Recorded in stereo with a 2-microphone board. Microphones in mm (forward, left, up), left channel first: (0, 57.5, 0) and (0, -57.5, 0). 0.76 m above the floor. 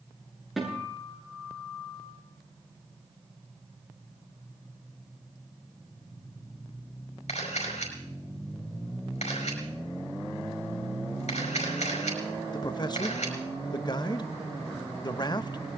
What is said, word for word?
The professor? The guide? The raft?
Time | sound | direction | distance
0.6 | a guitar | centre (ahead or behind) | 9.5 m
7.3 | a camera shutter | 85° left | 5.5 m
12.5 | a man speaking | 40° left (ahead or behind) | 0.8 m